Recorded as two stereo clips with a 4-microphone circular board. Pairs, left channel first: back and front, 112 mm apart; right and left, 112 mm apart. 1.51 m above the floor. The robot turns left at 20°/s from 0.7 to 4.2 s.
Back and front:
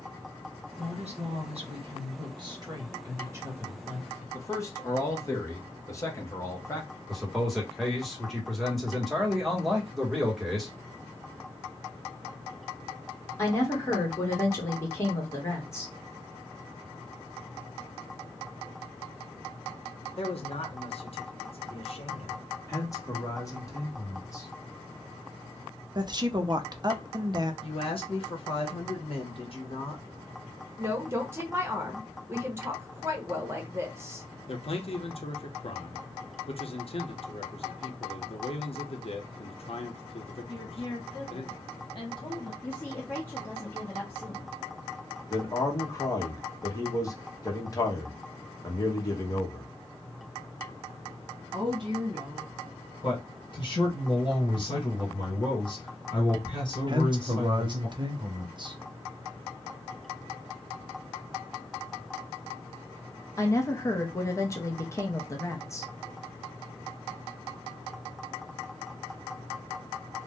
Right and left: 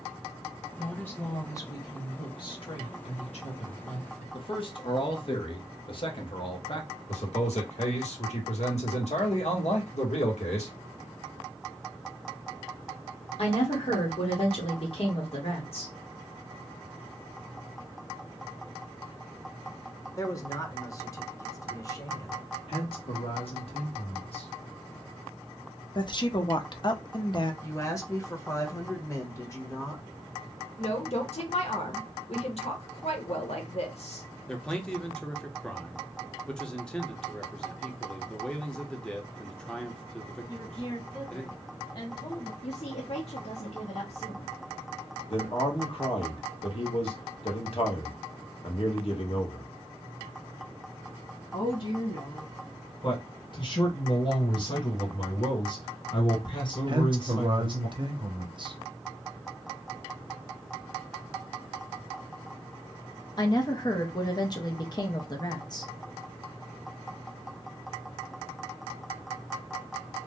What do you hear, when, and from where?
0.8 s a woman speaking: 15° right, 1.3 m; by 4.2 s 85° right, 1.3 m
4.3 s a man speaking: 120° right, 0.8 m
7.1 s a man speaking: 90° right, 1.2 m
13.4 s a woman speaking: 115° right, 1.4 m
20.2 s a man speaking: 150° right, 0.9 m
22.7 s a man speaking: 120° right, 1.2 m
25.9 s a woman speaking: 45° right, 0.5 m
27.6 s a woman speaking: 150° right, 1.1 m
30.8 s a woman speaking: 70° right, 0.9 m
34.5 s a man speaking: 170° right, 0.7 m
40.5 s a woman speaking: 130° right, 1.7 m
42.6 s a woman speaking: 110° right, 1.1 m
45.3 s a man speaking: 125° right, 0.9 m
51.5 s a woman speaking: 55° right, 1.0 m
53.0 s a man speaking: 135° right, 1.7 m
56.9 s a man speaking: 45° left, 0.6 m
63.4 s a woman speaking: 125° right, 0.6 m